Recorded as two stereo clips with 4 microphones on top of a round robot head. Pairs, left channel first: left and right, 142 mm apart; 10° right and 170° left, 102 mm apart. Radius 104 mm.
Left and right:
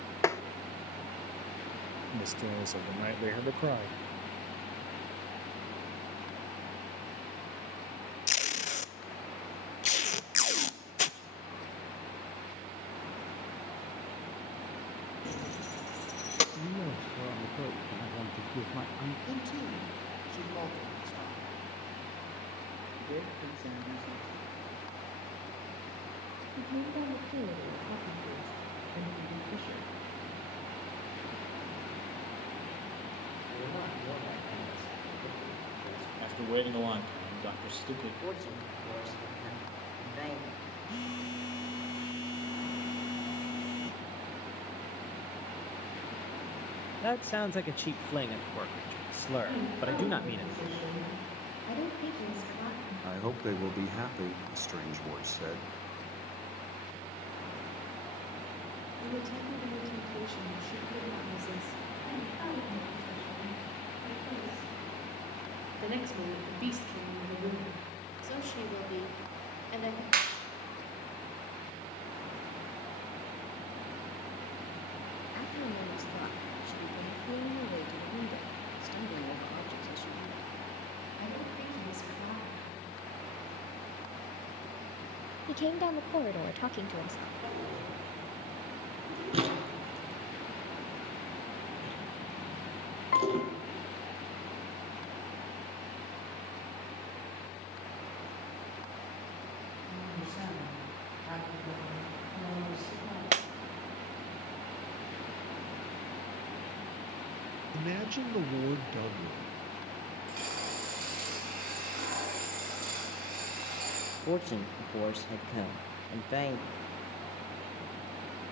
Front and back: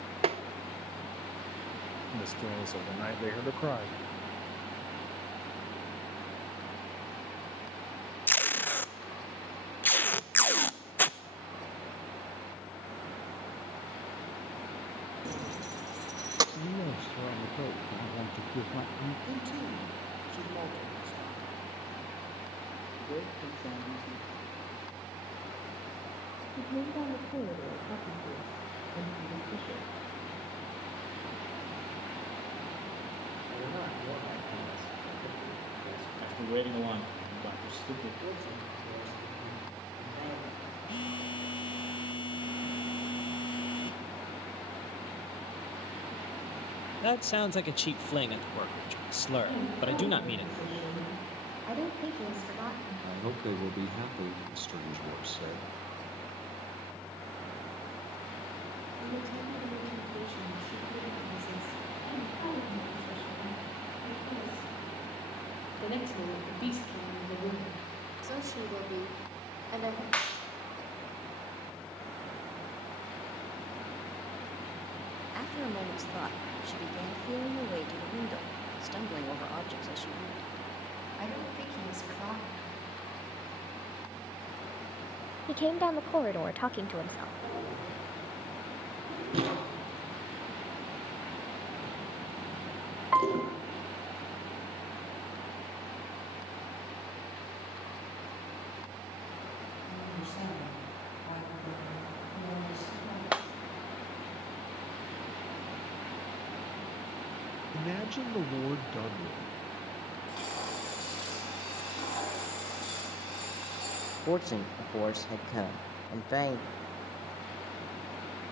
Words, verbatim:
Mysterious of the night, they heard a cry. After waiting a long time, Doctor Stickler forced him, of course, and then that sounds like a cheap fling at the workers, a slur, but I do not mean it. I don't think he has forgotten. I hope they will be happy, the strange voice said. In the temple of temptation, she could not resist. I am proud of my position, because the next moment the beast came into the room. So she will be, and I think... After a moment's thought, she began feeling her way to the window, stumbling over objects as she went. I don't think he has forgotten. He came down the corridor talking to himself. Number seven, Michael Whitman, Laurel Supply. Imagine the war done with. Fortune, of course, had come, and Fang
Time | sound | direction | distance
0.2 | tapping | 160° left | 0.7 m
2.1 | a man speaking | 85° right | 0.6 m
8.3 | tape being pulled | 65° left | 0.9 m
15.2 | keys jangling | 125° left | 1.3 m
16.6 | a woman speaking | 10° left | 0.7 m
19.3 | a man speaking | 145° left | 5 m
23.0 | a man speaking | 75° right | 1.6 m
26.6 | a woman speaking | 90° right | 1.9 m
33.5 | a man speaking | 130° left | 5 m
36.2 | a man speaking | 140° right | 2.5 m
38.2 | a man speaking | straight behind | 5.5 m
40.9 | a phone buzzing | 25° left | 1.4 m
47.0 | a man speaking | 10° left | 0.5 m
49.5 | a woman speaking | 40° right | 6.5 m
51.7 | a woman speaking | 105° left | 3.5 m
53.0 | a man speaking | 160° right | 1.6 m
59.0 | a woman speaking | 150° right | 4 m
62.0 | a woman speaking | 15° left | 9.5 m
65.7 | a woman speaking | 55° right | 3.5 m
68.2 | a woman speaking | 120° left | 3.5 m
70.1 | a clap | 90° right | 3 m
75.3 | a woman speaking | 85° left | 1.8 m
81.2 | a woman speaking | 90° left | 8 m
85.5 | a woman speaking | 65° left | 0.8 m
87.4 | a drawer | 135° right | 5 m
93.1 | a piano | 100° left | 3 m
99.9 | a woman speaking | 5° left | 9 m
103.3 | breaking glass | 105° right | 0.6 m
107.7 | a man speaking | 100° right | 1.0 m
110.3 | hammering | 65° right | 8 m
114.3 | a man speaking | 45° left | 1.3 m